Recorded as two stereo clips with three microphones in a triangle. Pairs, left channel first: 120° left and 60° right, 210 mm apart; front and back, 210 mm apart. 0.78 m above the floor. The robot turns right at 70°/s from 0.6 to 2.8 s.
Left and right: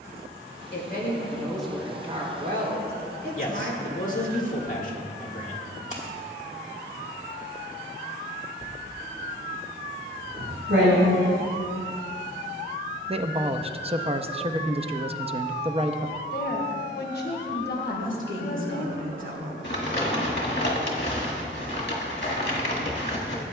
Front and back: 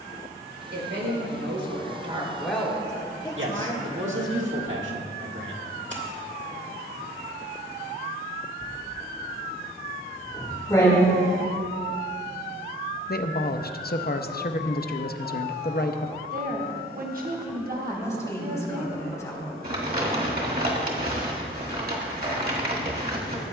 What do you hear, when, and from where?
0.7 s a woman speaking: 145° left, 2.5 m; by 4.4 s 70° right, 2.5 m
3.4 s a man speaking: 170° left, 1.6 m
5.9 s a splash: 170° left, 1.8 m
8.6 s writing: 75° right, 3.5 m
13.1 s a man speaking: 5° right, 0.6 m
16.3 s a woman speaking: 145° left, 1.0 m
17.9 s a woman speaking: 75° right, 2.5 m
19.6 s crumpling: 145° left, 1.5 m